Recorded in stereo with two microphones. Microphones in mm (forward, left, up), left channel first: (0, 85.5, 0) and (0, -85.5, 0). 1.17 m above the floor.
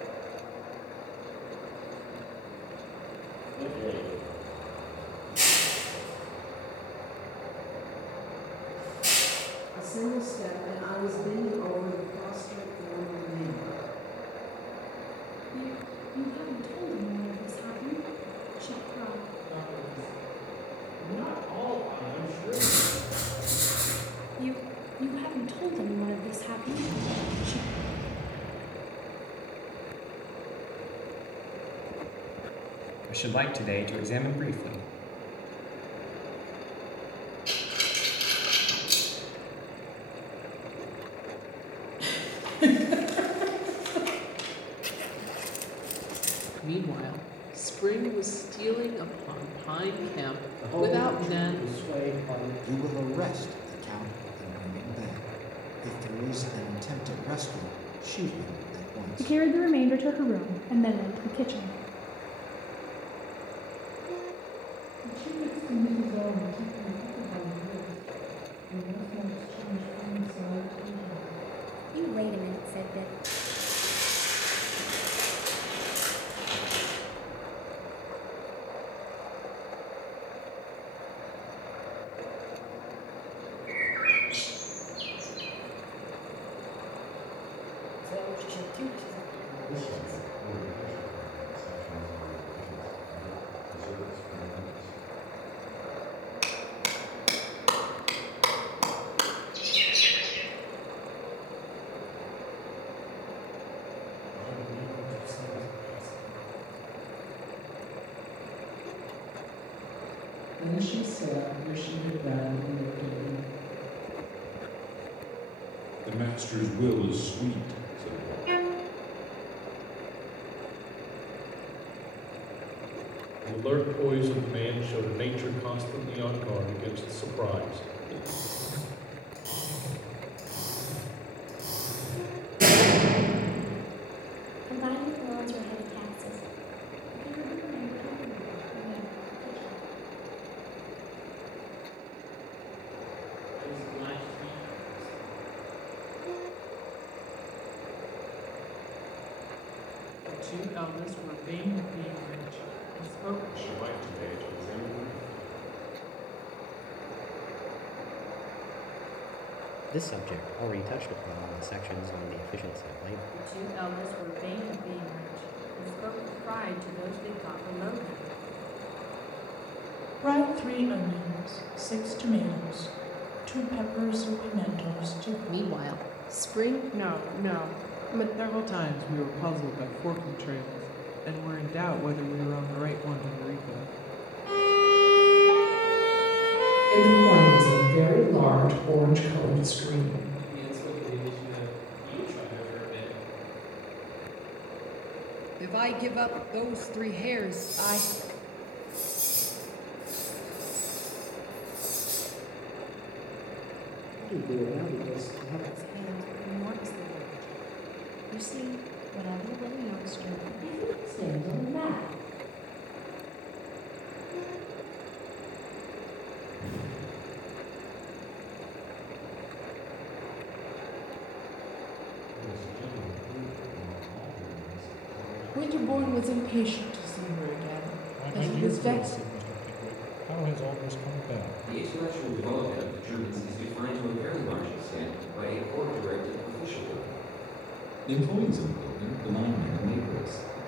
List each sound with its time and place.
3.6 s a rattle: 50° right (ahead or behind), 5.5 m
9.8 s a woman speaking: 5° left (ahead or behind), 2.5 m
15.5 s a woman speaking: 25° left (ahead or behind), 1.9 m
19.5 s a man speaking: 70° right (ahead or behind), 4 m
22.5 s writing: 75° right (ahead or behind), 3 m
24.4 s a woman speaking: 45° right (ahead or behind), 1.2 m
26.6 s an explosion: 45° right (ahead or behind), 1.7 m
33.1 s a man speaking: 70° left (ahead or behind), 0.7 m
37.5 s breathing: 60° right (ahead or behind), 3 m
42.0 s a giggle: 35° right (ahead or behind), 1.8 m
44.8 s a zipper: 50° left (ahead or behind), 0.7 m
46.6 s a woman speaking: 25° left (ahead or behind), 0.7 m
50.6 s a man speaking: 35° right (ahead or behind), 2.5 m
52.6 s a man speaking: 25° right (ahead or behind), 1.1 m
59.2 s a woman speaking: 15° left (ahead or behind), 0.6 m
65.0 s a woman speaking: 35° right (ahead or behind), 2 m
71.9 s a woman speaking: 75° right (ahead or behind), 0.6 m
73.2 s dishes clattering: 20° right (ahead or behind), 2.5 m
77.1 s a splash: 35° right (ahead or behind), 2.5 m
83.7 s a bird: 50° right (ahead or behind), 1.9 m
88.0 s a man speaking: 10° left (ahead or behind), 1.5 m
89.6 s a man speaking: 55° right (ahead or behind), 4.5 m
96.4 s a clap: 40° right (ahead or behind), 1.2 m
99.5 s a bird: 25° right (ahead or behind), 3.5 m
104.4 s a man speaking: 35° right (ahead or behind), 4 m
110.6 s a woman speaking: 55° right (ahead or behind), 2.5 m
116.1 s a man speaking: 50° right (ahead or behind), 2.5 m
118.5 s a violin: 60° right (ahead or behind), 0.5 m
123.5 s a man speaking: centre (ahead or behind), 1.7 m
128.2 s cutlery clinking: 70° right (ahead or behind), 3.5 m
132.6 s a door slam: 55° right (ahead or behind), 0.5 m
134.7 s a woman speaking: 35° right (ahead or behind), 2.0 m
137.1 s a woman speaking: 30° right (ahead or behind), 1.9 m
143.6 s a man speaking: 60° right (ahead or behind), 2 m
150.3 s a woman speaking: 5° right (ahead or behind), 1.4 m
153.5 s a man speaking: centre (ahead or behind), 1.6 m
159.9 s a man speaking: 55° left (ahead or behind), 0.5 m
163.3 s a woman speaking: 10° right (ahead or behind), 1.3 m
170.2 s a woman speaking: centre (ahead or behind), 2.0 m
175.5 s a woman speaking: 20° right (ahead or behind), 0.7 m
176.9 s a woman speaking: 20° right (ahead or behind), 0.8 m
178.4 s a woman speaking: 15° left (ahead or behind), 0.6 m
184.5 s a violin: 10° left (ahead or behind), 1.8 m
186.9 s a woman speaking: 65° right (ahead or behind), 4 m
190.4 s a man speaking: 75° right (ahead or behind), 3.5 m
195.6 s a woman speaking: 60° right (ahead or behind), 0.6 m
197.5 s cutlery clinking: 30° right (ahead or behind), 5 m
204.2 s a man speaking: centre (ahead or behind), 1.1 m
205.7 s a woman speaking: 20° right (ahead or behind), 1.0 m
208.3 s a woman speaking: 30° right (ahead or behind), 1.0 m
210.5 s a woman speaking: 30° right (ahead or behind), 3 m
216.6 s an explosion: 5° left (ahead or behind), 3.5 m
222.3 s a man speaking: centre (ahead or behind), 3.5 m
225.6 s a woman speaking: 30° right (ahead or behind), 1.3 m
228.2 s a man speaking: 40° left (ahead or behind), 0.9 m
231.7 s a man speaking: 20° right (ahead or behind), 4 m
238.1 s a man speaking: 30° right (ahead or behind), 2 m